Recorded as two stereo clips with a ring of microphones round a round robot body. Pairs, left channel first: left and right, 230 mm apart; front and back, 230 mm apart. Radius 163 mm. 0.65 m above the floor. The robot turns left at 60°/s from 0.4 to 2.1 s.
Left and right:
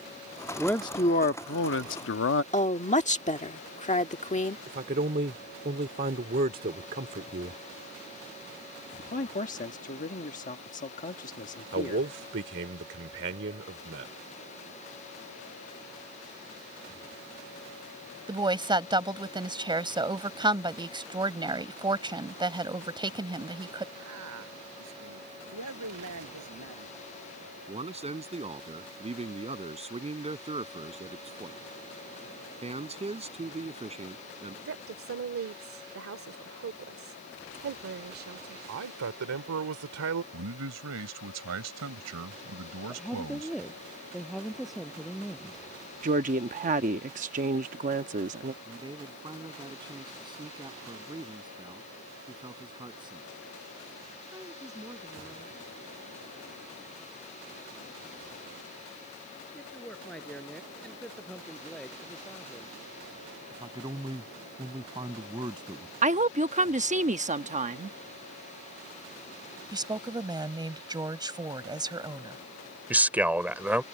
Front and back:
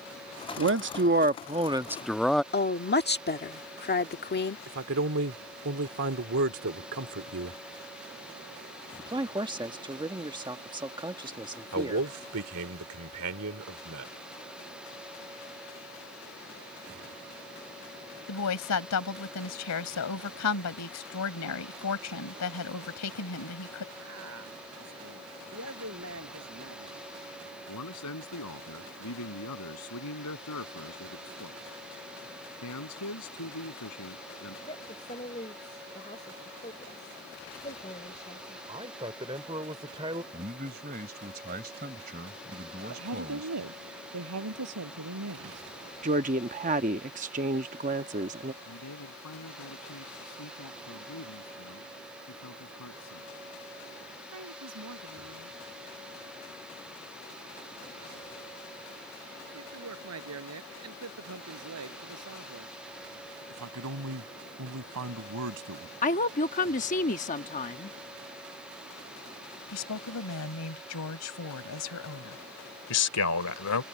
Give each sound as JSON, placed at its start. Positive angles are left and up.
{"t": 0.6, "sound": "a man speaking", "azimuth_deg": 180}
{"t": 2.5, "sound": "a woman speaking", "azimuth_deg": 35}
{"t": 4.7, "sound": "a man speaking", "azimuth_deg": -150}
{"t": 9.0, "sound": "a man speaking", "azimuth_deg": 120}
{"t": 11.7, "sound": "a man speaking", "azimuth_deg": -145}
{"t": 18.3, "sound": "a woman speaking", "azimuth_deg": -20}
{"t": 23.9, "sound": "a man speaking", "azimuth_deg": -130}
{"t": 27.7, "sound": "a man speaking", "azimuth_deg": -30}
{"t": 34.6, "sound": "a woman speaking", "azimuth_deg": -70}
{"t": 38.7, "sound": "a man speaking", "azimuth_deg": -110}
{"t": 40.3, "sound": "a man speaking", "azimuth_deg": -120}
{"t": 42.9, "sound": "a woman speaking", "azimuth_deg": 180}
{"t": 46.0, "sound": "a woman speaking", "azimuth_deg": -135}
{"t": 48.6, "sound": "a man speaking", "azimuth_deg": -20}
{"t": 54.3, "sound": "a woman speaking", "azimuth_deg": -170}
{"t": 59.5, "sound": "a man speaking", "azimuth_deg": 175}
{"t": 63.5, "sound": "a man speaking", "azimuth_deg": -170}
{"t": 66.0, "sound": "a woman speaking", "azimuth_deg": -45}
{"t": 69.7, "sound": "a woman speaking", "azimuth_deg": -20}
{"t": 72.9, "sound": "a man speaking", "azimuth_deg": -5}